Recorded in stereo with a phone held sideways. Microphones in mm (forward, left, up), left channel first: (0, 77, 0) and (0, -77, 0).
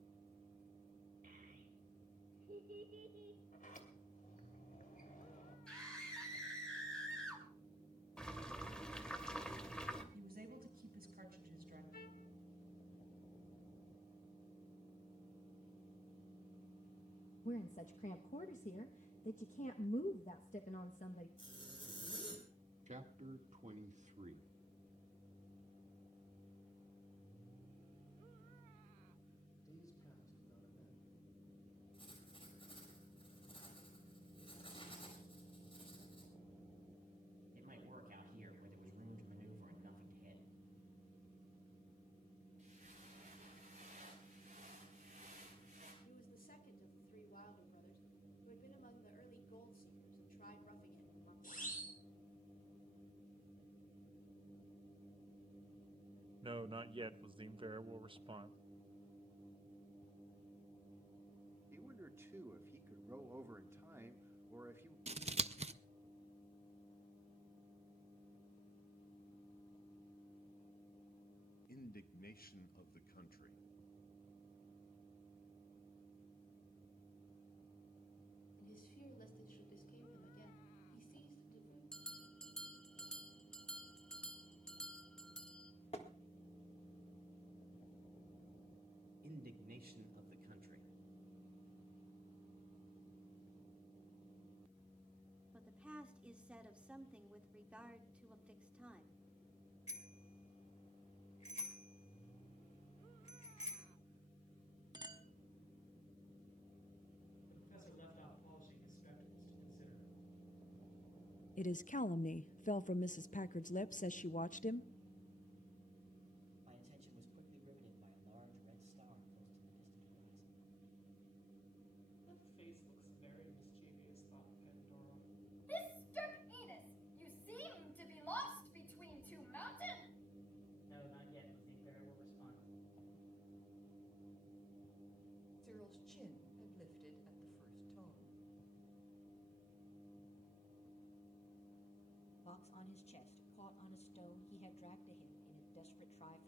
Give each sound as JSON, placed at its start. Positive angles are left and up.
{"t": 1.2, "sound": "a child speaking", "side_deg": -65, "distance_m": 2.0}
{"t": 3.5, "sound": "a sliding door", "side_deg": 60, "distance_m": 3.0}
{"t": 5.7, "sound": "a scream", "side_deg": 5, "distance_m": 4.5}
{"t": 8.2, "sound": "boiling", "side_deg": 5, "distance_m": 2.5}
{"t": 10.1, "sound": "a woman speaking", "side_deg": -80, "distance_m": 5.5}
{"t": 11.9, "sound": "a trumpet", "side_deg": 70, "distance_m": 1.4}
{"t": 17.4, "sound": "a woman speaking", "side_deg": 55, "distance_m": 0.9}
{"t": 21.4, "sound": "a zipper", "side_deg": 35, "distance_m": 4.0}
{"t": 22.9, "sound": "a man speaking", "side_deg": -50, "distance_m": 1.8}
{"t": 29.6, "sound": "a man speaking", "side_deg": 25, "distance_m": 5.0}
{"t": 31.9, "sound": "writing", "side_deg": 35, "distance_m": 6.0}
{"t": 37.5, "sound": "a man speaking", "side_deg": -65, "distance_m": 7.0}
{"t": 42.6, "sound": "footsteps", "side_deg": -55, "distance_m": 8.0}
{"t": 46.0, "sound": "a woman speaking", "side_deg": 65, "distance_m": 2.5}
{"t": 51.4, "sound": "a siren", "side_deg": 65, "distance_m": 7.0}
{"t": 56.4, "sound": "a man speaking", "side_deg": -35, "distance_m": 0.6}
{"t": 61.7, "sound": "a man speaking", "side_deg": -15, "distance_m": 1.4}
{"t": 65.1, "sound": "scissors", "side_deg": -45, "distance_m": 0.6}
{"t": 71.7, "sound": "a man speaking", "side_deg": 75, "distance_m": 1.0}
{"t": 78.6, "sound": "a woman speaking", "side_deg": 70, "distance_m": 4.0}
{"t": 81.9, "sound": "a bell", "side_deg": 5, "distance_m": 1.3}
{"t": 85.9, "sound": "tapping", "side_deg": 40, "distance_m": 1.7}
{"t": 89.2, "sound": "a man speaking", "side_deg": -80, "distance_m": 2.0}
{"t": 95.5, "sound": "a woman speaking", "side_deg": -10, "distance_m": 2.0}
{"t": 99.9, "sound": "a bicycle bell", "side_deg": 45, "distance_m": 2.5}
{"t": 104.9, "sound": "a clink", "side_deg": -25, "distance_m": 1.2}
{"t": 107.5, "sound": "a man speaking", "side_deg": 60, "distance_m": 8.5}
{"t": 111.6, "sound": "a woman speaking", "side_deg": 55, "distance_m": 0.5}
{"t": 116.7, "sound": "a man speaking", "side_deg": -50, "distance_m": 3.0}
{"t": 122.3, "sound": "a woman speaking", "side_deg": 40, "distance_m": 6.5}
{"t": 125.7, "sound": "a shout", "side_deg": 10, "distance_m": 4.5}
{"t": 130.9, "sound": "a man speaking", "side_deg": 25, "distance_m": 7.0}
{"t": 135.6, "sound": "a woman speaking", "side_deg": 0, "distance_m": 4.0}
{"t": 142.4, "sound": "a woman speaking", "side_deg": 45, "distance_m": 1.1}